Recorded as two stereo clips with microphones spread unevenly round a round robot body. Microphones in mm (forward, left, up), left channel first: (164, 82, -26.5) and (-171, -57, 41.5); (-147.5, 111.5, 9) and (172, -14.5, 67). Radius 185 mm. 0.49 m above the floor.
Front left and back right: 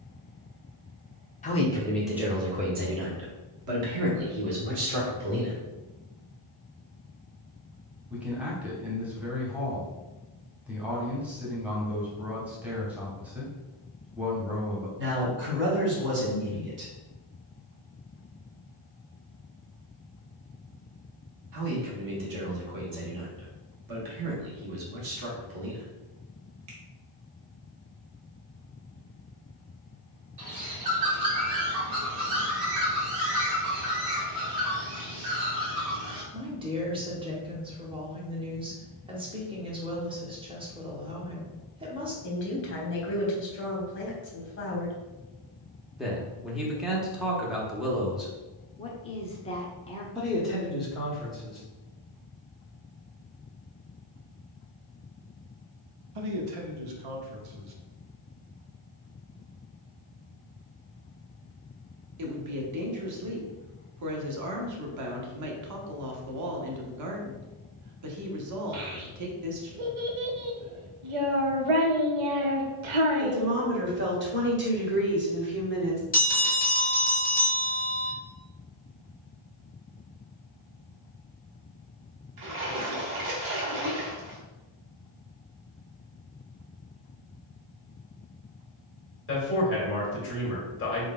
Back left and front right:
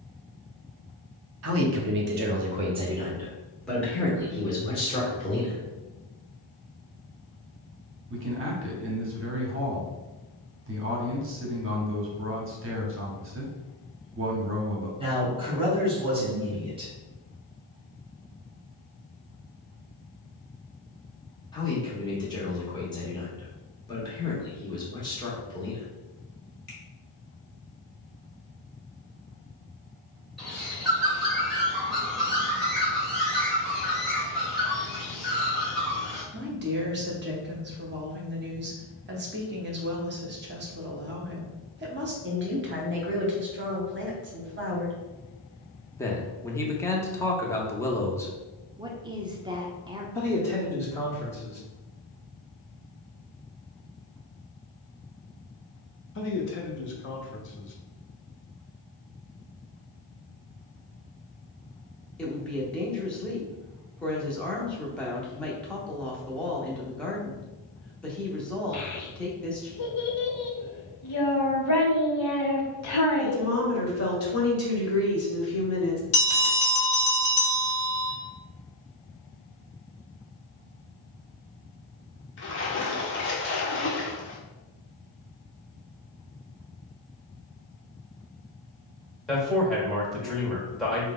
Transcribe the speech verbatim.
Hallian couldn't make the general's acquaintance any time, but apparently he was much struck with Polina. We can act it in this very hall. The audience sitting on those broad stairs opposite. One row above. Now, Carruthers was an idiot. Hallian couldn't make the general's acquaintance any time, but apparently he was much struck with Polina. My dear, said Jenkins, revolving the news, and speaking as well as his chest would allow him, it must... In due time they grew into strong plants and flowered. Then, when he began to talk about the willows... What is that ant? But he attended his conferences. But he attended his conferences. It would be a dangerous leap, for as his arms were bound, he might topple off the wall into the garden. But he resolved to take this... You're running out of time. The thermometer fell twenty-two degrees in a few minutes. That forehead marked the dreamer, the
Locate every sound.
1.4 s a man speaking: straight ahead, 1.0 m; by 5.5 s 135° right, 1.9 m
8.1 s a man speaking: 55° right, 1.0 m
15.0 s a man speaking: 100° right, 1.4 m
21.5 s a man speaking: 140° right, 1.6 m
26.7 s a finger snap: 140° right, 1.6 m
30.4 s a bird: 120° right, 1.6 m
36.3 s a woman speaking: 75° right, 0.9 m
42.2 s a woman speaking: 30° left, 1.3 m
46.0 s a man speaking: 100° left, 0.9 m
48.8 s a woman speaking: 60° left, 0.7 m
50.1 s a man speaking: 95° left, 1.0 m
56.1 s a man speaking: 165° right, 0.9 m
62.2 s a woman speaking: 130° right, 0.8 m
68.7 s a child speaking: 165° right, 1.1 m
73.2 s a woman speaking: 140° left, 1.4 m
76.1 s a bell: 90° left, 1.5 m
82.4 s a splash: straight behind, 1.3 m
89.3 s a man speaking: 75° left, 1.7 m